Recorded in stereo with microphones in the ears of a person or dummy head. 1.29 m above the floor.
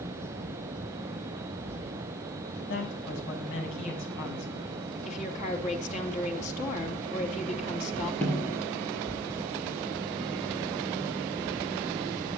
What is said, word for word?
That was what the Manichaeans taught us. If your car breaks down during a storm, or if you become stuck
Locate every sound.
2.7 s a man speaking: 70° left (ahead or behind), 9 m
5.0 s a woman speaking: 40° left (ahead or behind), 3 m
8.2 s a snare drum: 5° left (ahead or behind), 5 m